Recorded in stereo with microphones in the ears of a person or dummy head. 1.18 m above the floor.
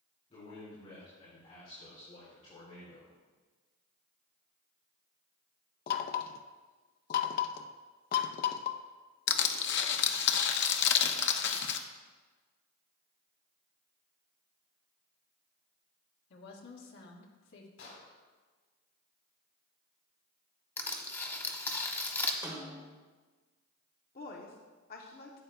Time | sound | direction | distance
0.3 | a man speaking | 35° left (ahead or behind) | 3.5 m
5.9 | knocking | 55° left (ahead or behind) | 0.6 m
9.3 | crushing | 60° left (ahead or behind) | 0.7 m
16.3 | a woman speaking | 75° left (ahead or behind) | 1.6 m
17.8 | an explosion | 85° left | 4 m
20.8 | crushing | 10° left (ahead or behind) | 1.2 m
22.4 | a snare drum | 20° right (ahead or behind) | 1.3 m
24.1 | a woman speaking | 50° left (ahead or behind) | 0.8 m